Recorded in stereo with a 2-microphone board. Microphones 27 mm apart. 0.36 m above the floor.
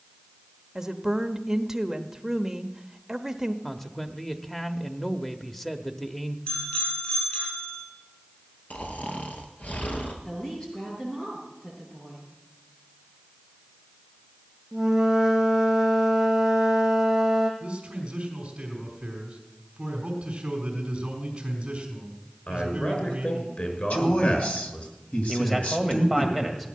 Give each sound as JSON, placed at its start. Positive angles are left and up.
{"t": 0.8, "sound": "a woman speaking", "side_deg": -15, "distance_m": 0.9}
{"t": 3.6, "sound": "a man speaking", "side_deg": 10, "distance_m": 0.9}
{"t": 6.5, "sound": "a bicycle bell", "side_deg": 50, "distance_m": 5.5}
{"t": 8.7, "sound": "snoring", "side_deg": 75, "distance_m": 1.9}
{"t": 10.2, "sound": "a woman speaking", "side_deg": 35, "distance_m": 8.0}
{"t": 14.7, "sound": "a flute", "side_deg": -10, "distance_m": 3.0}
{"t": 17.6, "sound": "a man speaking", "side_deg": -30, "distance_m": 4.0}
{"t": 22.5, "sound": "a man speaking", "side_deg": 55, "distance_m": 4.0}
{"t": 23.9, "sound": "a man speaking", "side_deg": 65, "distance_m": 2.5}
{"t": 25.3, "sound": "a man speaking", "side_deg": 5, "distance_m": 1.8}